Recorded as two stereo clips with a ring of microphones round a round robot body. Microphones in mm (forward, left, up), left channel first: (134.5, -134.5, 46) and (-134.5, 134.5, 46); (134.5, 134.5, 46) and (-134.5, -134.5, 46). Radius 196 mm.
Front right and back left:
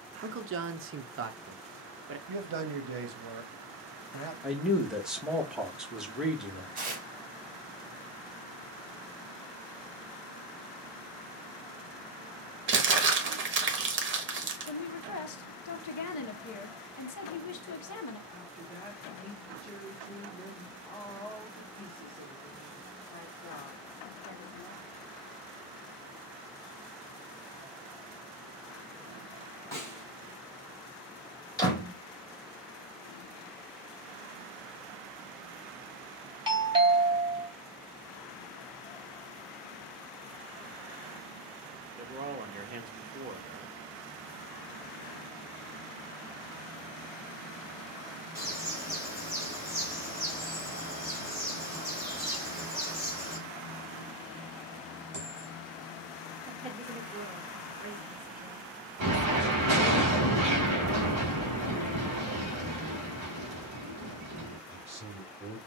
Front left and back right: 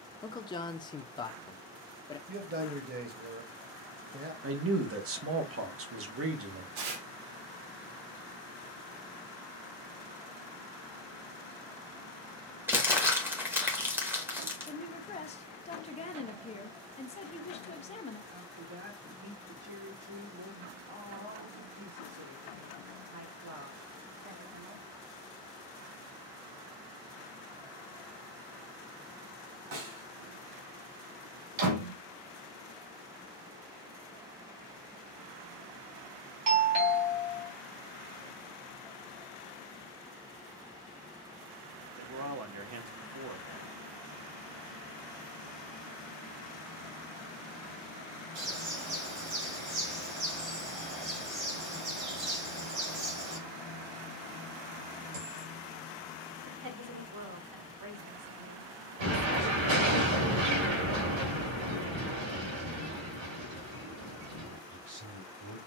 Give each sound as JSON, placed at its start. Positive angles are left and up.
{"t": 0.2, "sound": "a man speaking", "azimuth_deg": 115, "distance_m": 0.5}
{"t": 2.3, "sound": "a man speaking", "azimuth_deg": 160, "distance_m": 0.8}
{"t": 4.4, "sound": "a man speaking", "azimuth_deg": -140, "distance_m": 0.8}
{"t": 6.8, "sound": "tearing paper", "azimuth_deg": -155, "distance_m": 1.3}
{"t": 12.7, "sound": "crumpling", "azimuth_deg": 145, "distance_m": 1.0}
{"t": 14.7, "sound": "a woman speaking", "azimuth_deg": -25, "distance_m": 0.8}
{"t": 18.3, "sound": "a woman speaking", "azimuth_deg": -130, "distance_m": 1.9}
{"t": 23.1, "sound": "a woman speaking", "azimuth_deg": -145, "distance_m": 2.0}
{"t": 29.7, "sound": "a snare drum", "azimuth_deg": -130, "distance_m": 2.5}
{"t": 31.6, "sound": "a door slam", "azimuth_deg": -125, "distance_m": 2.5}
{"t": 36.5, "sound": "a doorbell", "azimuth_deg": -155, "distance_m": 1.7}
{"t": 42.0, "sound": "a man speaking", "azimuth_deg": -165, "distance_m": 0.7}
{"t": 48.4, "sound": "a bird", "azimuth_deg": -145, "distance_m": 3.5}
{"t": 55.1, "sound": "a dropped coin", "azimuth_deg": -150, "distance_m": 2.0}
{"t": 56.5, "sound": "a woman speaking", "azimuth_deg": -150, "distance_m": 3.5}
{"t": 59.0, "sound": "an explosion", "azimuth_deg": -150, "distance_m": 1.9}
{"t": 64.7, "sound": "a man speaking", "azimuth_deg": -150, "distance_m": 3.0}